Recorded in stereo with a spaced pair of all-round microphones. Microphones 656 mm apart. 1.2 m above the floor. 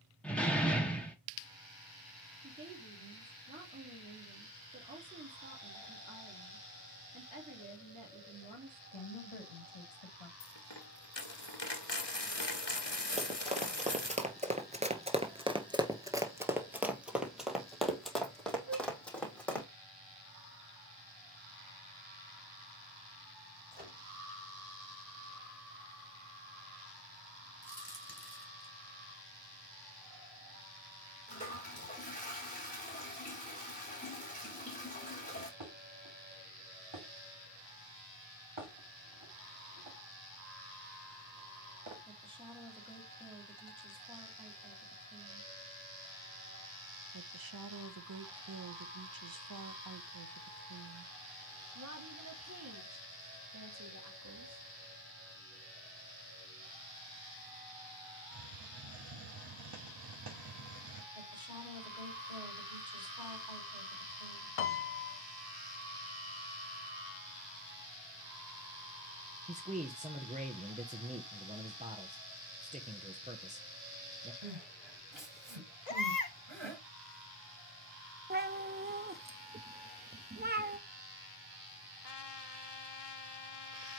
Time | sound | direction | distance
0.2 | a door slam | centre (ahead or behind) | 1.7 m
2.4 | a woman speaking | 10° right (ahead or behind) | 2 m
8.9 | a woman speaking | 50° left (ahead or behind) | 1.6 m
10.4 | a dropped coin | 40° left (ahead or behind) | 1.6 m
13.2 | running footsteps | 10° right (ahead or behind) | 1.9 m
18.7 | a flute | 25° right (ahead or behind) | 0.8 m
23.7 | a microwave | 15° right (ahead or behind) | 3 m
27.6 | a crack | 20° right (ahead or behind) | 3 m
31.3 | a toilet flushing | 15° left (ahead or behind) | 4.5 m
35.6 | dishes clattering | 45° right (ahead or behind) | 1.8 m
42.1 | a woman speaking | 10° right (ahead or behind) | 2.5 m
47.1 | a woman speaking | 35° right (ahead or behind) | 0.6 m
51.8 | a woman speaking | 25° right (ahead or behind) | 1.7 m
58.3 | a hiss | 40° right (ahead or behind) | 0.7 m
61.1 | a woman speaking | 5° right (ahead or behind) | 4.5 m
64.6 | a piano | 60° left (ahead or behind) | 0.7 m
69.5 | a man speaking | 10° right (ahead or behind) | 0.8 m
74.4 | crying | 45° right (ahead or behind) | 1.9 m
75.9 | a baby crying | 80° left | 1.3 m
78.3 | a cat meowing | 15° right (ahead or behind) | 0.6 m
82.0 | a trumpet | 40° left (ahead or behind) | 1.1 m